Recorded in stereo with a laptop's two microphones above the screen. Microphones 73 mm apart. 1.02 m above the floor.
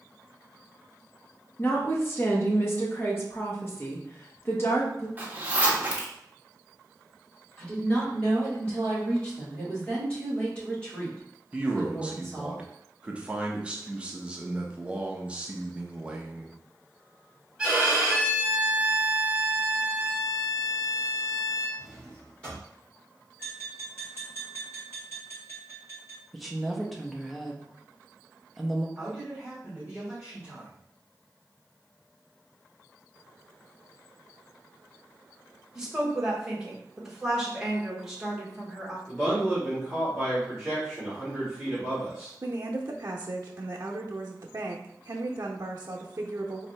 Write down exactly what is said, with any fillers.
Notwithstanding Mister Craig's prophecy, the dark... I did not know it until I reached them. It was then too late to retreat. Heroes, he thought, could find excuses in that long, seething lane. But she never turned her head. And the mo- How did it happen to be election time? He spoke without thinking, with the flash of anger which started from her eye. The bundle had been caught by a projection a hundred feet above us. Between the end of the passage and the outer doors of the bank, Henry Dunbar saw the figure of a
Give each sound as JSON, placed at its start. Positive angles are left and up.
{"t": 1.6, "sound": "a woman speaking", "side_deg": 35, "distance_m": 0.8}
{"t": 5.2, "sound": "a zipper", "side_deg": -25, "distance_m": 0.8}
{"t": 7.6, "sound": "a woman speaking", "side_deg": 20, "distance_m": 2.0}
{"t": 11.5, "sound": "a man speaking", "side_deg": -15, "distance_m": 0.5}
{"t": 17.6, "sound": "a violin", "side_deg": -10, "distance_m": 1.1}
{"t": 21.8, "sound": "a drawer", "side_deg": 15, "distance_m": 2.5}
{"t": 23.4, "sound": "tapping", "side_deg": 30, "distance_m": 2.0}
{"t": 26.3, "sound": "a woman speaking", "side_deg": 0, "distance_m": 0.5}
{"t": 28.9, "sound": "a man speaking", "side_deg": 0, "distance_m": 1.8}
{"t": 35.8, "sound": "a woman speaking", "side_deg": -5, "distance_m": 1.2}
{"t": 39.1, "sound": "a man speaking", "side_deg": 10, "distance_m": 1.7}
{"t": 42.4, "sound": "a woman speaking", "side_deg": -60, "distance_m": 0.6}